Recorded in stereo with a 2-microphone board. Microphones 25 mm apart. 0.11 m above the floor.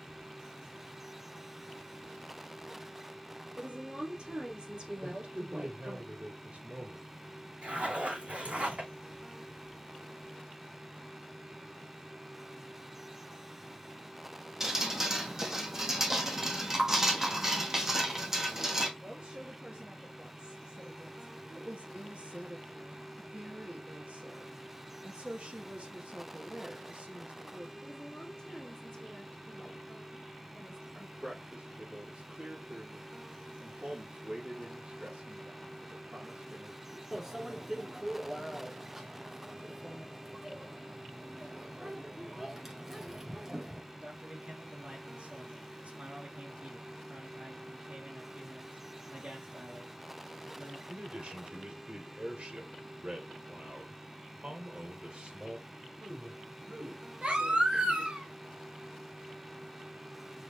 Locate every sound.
3.6 s a woman speaking: 45° right (ahead or behind), 2.5 m
5.0 s a man speaking: 60° right (ahead or behind), 3.5 m
7.6 s a zipper: 80° right, 4.5 m
14.6 s dripping: 20° right (ahead or behind), 1.2 m
19.0 s a woman speaking: 55° right (ahead or behind), 2.5 m
21.5 s a woman speaking: 60° right (ahead or behind), 2.5 m
27.8 s a woman speaking: 30° left (ahead or behind), 1.8 m
30.9 s a man speaking: 50° right (ahead or behind), 3 m
37.1 s a microwave: 15° right (ahead or behind), 1.2 m
43.9 s a man speaking: 65° right (ahead or behind), 3 m
50.9 s a man speaking: 50° right (ahead or behind), 2 m
55.7 s a man speaking: 60° right (ahead or behind), 4 m
57.2 s a baby crying: 50° right (ahead or behind), 1.7 m